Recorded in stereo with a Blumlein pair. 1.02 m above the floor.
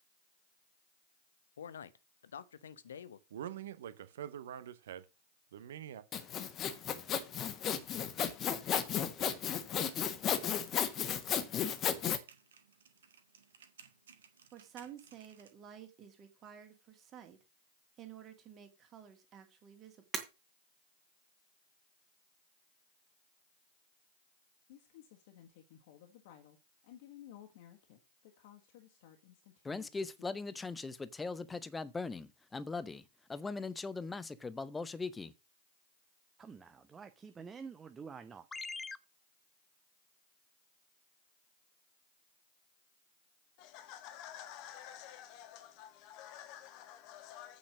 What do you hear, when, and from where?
1.6 s a man speaking: 65° left, 0.8 m
3.3 s a man speaking: 60° right, 1.0 m
6.1 s sawing: 30° left, 1.3 m
12.3 s typing on a keyboard: 65° right, 1.4 m
14.5 s a woman speaking: 30° right, 2.5 m
20.1 s breaking glass: 25° right, 2 m
24.7 s a woman speaking: 50° left, 1.5 m
29.6 s a man speaking: 10° left, 0.8 m
36.4 s a man speaking: 20° right, 0.8 m
38.5 s a ringtone: 10° left, 0.5 m
43.6 s laughter: 40° left, 1.6 m